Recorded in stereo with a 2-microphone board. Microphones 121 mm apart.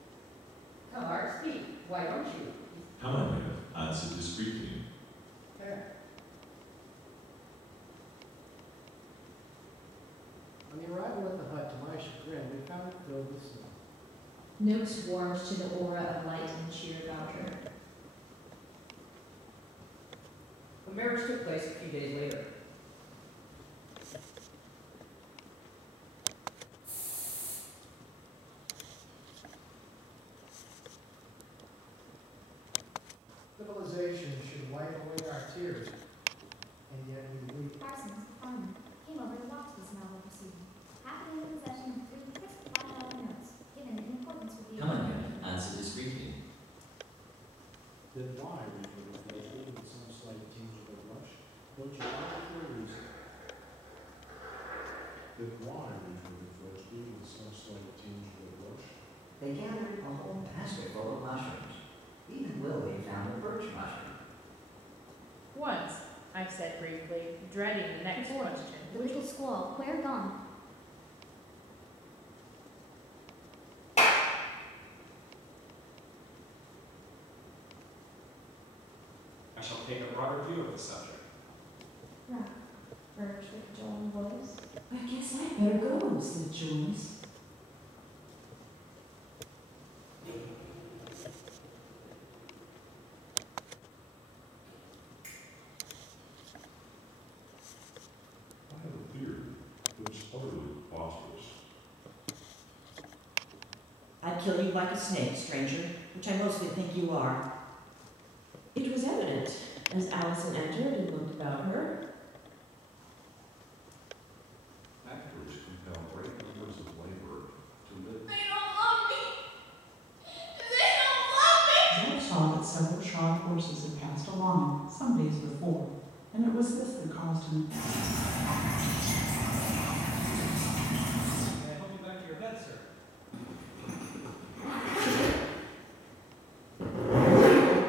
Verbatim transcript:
Come, Art, speak. Why don't you? Come, I have answered discreetly. Fair. On the arrival at the hut, to my chagrin, we found it filled with snow. Nooks warmed to the aura of light and cheer about her. The marriage took place a few days later. Civilization should wipe away our tears, and yet we weep. Parsons, the farmer, came over to watch this novel proceeding, happily in possession of three crisp five dollar notes, given in accordance with the... Come on, answer discreetly. Then why, retorted Frederick with some slight tinge of a blush, don't you like for a reason? Then why, retorted Frederick with some slight tinge of a blush? They gathered a whole basket full of mushrooms. Even Willie found a birch mushroom. Once, I said briefly, dreading the next question. The little squall, where gone? I shall take a broader view of the subject. No, urged with Joan voice. I guess I'd better go, said Joyce. I'd kill you like a snake, stranger, which I mostly think you are. It was evident as Allison entered and looked about her. Actors compel great numbers of labor to live. They don't love me! They don't love me! Zeb saw that several shod horses had passed along some days before, and it was this that caused him.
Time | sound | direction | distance
0.9 | a woman speaking | 65° right (ahead or behind) | 1.7 m
3.0 | a man speaking | 70° right (ahead or behind) | 1.8 m
5.5 | a man speaking | 90° left | 1.0 m
10.7 | a man speaking | 15° right (ahead or behind) | 0.9 m
14.6 | a woman speaking | 35° right (ahead or behind) | 0.7 m
20.9 | a man speaking | 55° left (ahead or behind) | 0.8 m
26.8 | a hiss | 45° right (ahead or behind) | 1.3 m
33.6 | a man speaking | 30° right (ahead or behind) | 1.0 m
37.8 | a woman speaking | centre (ahead or behind) | 1.0 m
44.8 | a man speaking | 50° right (ahead or behind) | 1.5 m
48.1 | a man speaking | 15° right (ahead or behind) | 0.9 m
52.0 | a dropped coin | 25° right (ahead or behind) | 1.3 m
55.4 | a man speaking | 40° right (ahead or behind) | 1.7 m
59.4 | a man speaking | 20° right (ahead or behind) | 1.4 m
65.5 | a woman speaking | 20° right (ahead or behind) | 0.5 m
68.2 | a woman speaking | 5° left (ahead or behind) | 0.5 m
74.0 | a clap | 70° left (ahead or behind) | 0.8 m
79.6 | a man speaking | 70° right (ahead or behind) | 1.3 m
82.3 | a woman speaking | 5° right (ahead or behind) | 0.6 m
84.9 | a woman speaking | 45° right (ahead or behind) | 0.9 m
90.2 | cutlery clinking | 35° right (ahead or behind) | 1.7 m
95.2 | a finger snap | 80° right | 1.2 m
98.7 | a man speaking | 80° left | 1.0 m
104.2 | a man speaking | 85° right | 0.8 m
108.8 | a woman speaking | 60° right (ahead or behind) | 0.8 m
115.0 | a man speaking | 60° right (ahead or behind) | 1.8 m
118.3 | crying | 25° right (ahead or behind) | 0.8 m
121.9 | a woman speaking | 55° right (ahead or behind) | 1.6 m
127.7 | dripping | 55° right (ahead or behind) | 1.5 m
131.6 | a man speaking | 70° right (ahead or behind) | 1.3 m
133.3 | a zipper | 75° right (ahead or behind) | 0.9 m